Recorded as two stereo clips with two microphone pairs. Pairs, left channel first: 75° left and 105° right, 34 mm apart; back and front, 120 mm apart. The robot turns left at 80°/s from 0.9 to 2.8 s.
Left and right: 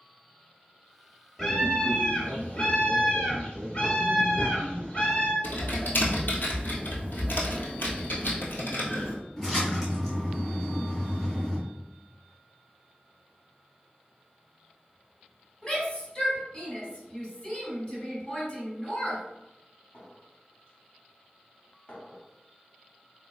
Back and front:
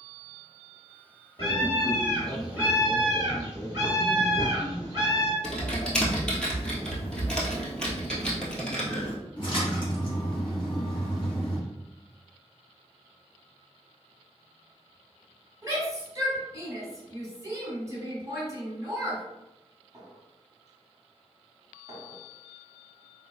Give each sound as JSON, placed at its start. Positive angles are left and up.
{"t": 1.4, "sound": "a scream", "azimuth_deg": 165, "distance_m": 1.6}
{"t": 5.4, "sound": "typing on a keyboard", "azimuth_deg": 100, "distance_m": 1.2}
{"t": 9.4, "sound": "a splash", "azimuth_deg": 150, "distance_m": 1.9}
{"t": 15.6, "sound": "a shout", "azimuth_deg": 40, "distance_m": 1.6}
{"t": 19.9, "sound": "a clink", "azimuth_deg": 45, "distance_m": 1.2}